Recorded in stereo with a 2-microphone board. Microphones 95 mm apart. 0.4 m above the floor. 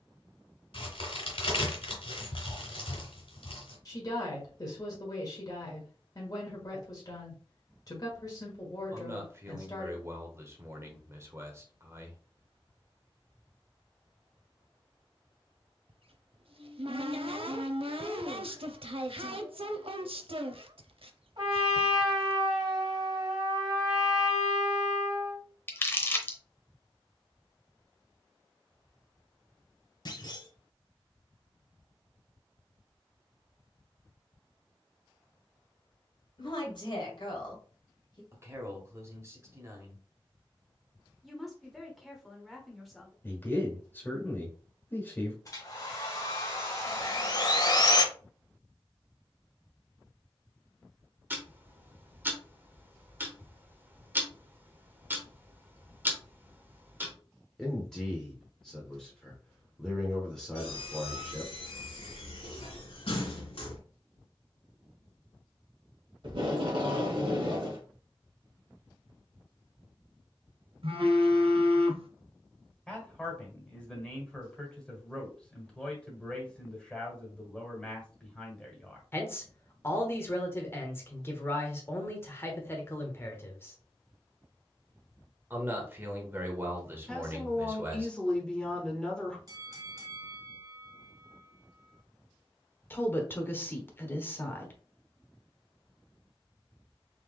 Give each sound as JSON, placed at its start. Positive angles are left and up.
{"t": 0.7, "sound": "a crack", "side_deg": 75, "distance_m": 2.0}
{"t": 3.9, "sound": "a woman speaking", "side_deg": 40, "distance_m": 1.3}
{"t": 8.9, "sound": "a man speaking", "side_deg": -30, "distance_m": 1.0}
{"t": 15.9, "sound": "a cupboard door", "side_deg": -70, "distance_m": 0.5}
{"t": 21.4, "sound": "a trumpet", "side_deg": -50, "distance_m": 2.5}
{"t": 25.7, "sound": "crumpling", "side_deg": 25, "distance_m": 0.7}
{"t": 30.1, "sound": "a clunk", "side_deg": 50, "distance_m": 0.9}
{"t": 36.4, "sound": "a woman speaking", "side_deg": 55, "distance_m": 2.0}
{"t": 38.3, "sound": "a man speaking", "side_deg": -30, "distance_m": 1.4}
{"t": 41.2, "sound": "a woman speaking", "side_deg": 0, "distance_m": 1.1}
{"t": 43.2, "sound": "a man speaking", "side_deg": 20, "distance_m": 1.1}
{"t": 45.5, "sound": "a hair dryer", "side_deg": 40, "distance_m": 1.4}
{"t": 46.8, "sound": "sawing", "side_deg": 45, "distance_m": 0.6}
{"t": 51.3, "sound": "ticking", "side_deg": -20, "distance_m": 0.9}
{"t": 57.6, "sound": "a man speaking", "side_deg": 5, "distance_m": 1.1}
{"t": 60.5, "sound": "a squeak", "side_deg": 75, "distance_m": 1.5}
{"t": 66.2, "sound": "tape being pulled", "side_deg": -60, "distance_m": 1.3}
{"t": 70.8, "sound": "a phone buzzing", "side_deg": -70, "distance_m": 0.6}
{"t": 72.9, "sound": "a man speaking", "side_deg": 5, "distance_m": 1.4}
{"t": 79.1, "sound": "a man speaking", "side_deg": 25, "distance_m": 1.0}
{"t": 85.5, "sound": "a man speaking", "side_deg": -25, "distance_m": 1.2}
{"t": 87.1, "sound": "a woman speaking", "side_deg": 10, "distance_m": 1.1}
{"t": 89.5, "sound": "a bell", "side_deg": -45, "distance_m": 1.1}
{"t": 92.9, "sound": "a woman speaking", "side_deg": 20, "distance_m": 0.9}